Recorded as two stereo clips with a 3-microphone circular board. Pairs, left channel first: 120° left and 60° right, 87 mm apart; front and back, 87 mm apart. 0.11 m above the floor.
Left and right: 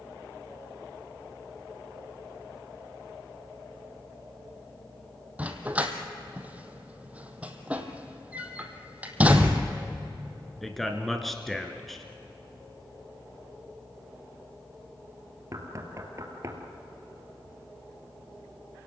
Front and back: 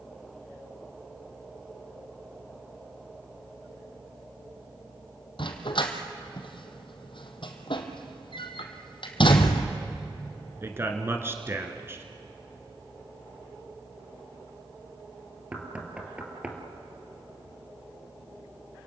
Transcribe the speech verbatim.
It got much damaged.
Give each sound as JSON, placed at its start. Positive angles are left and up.
{"t": 5.4, "sound": "a dog barking", "azimuth_deg": 15, "distance_m": 2.0}
{"t": 10.6, "sound": "a man speaking", "azimuth_deg": -155, "distance_m": 1.7}
{"t": 15.5, "sound": "knocking", "azimuth_deg": -105, "distance_m": 2.5}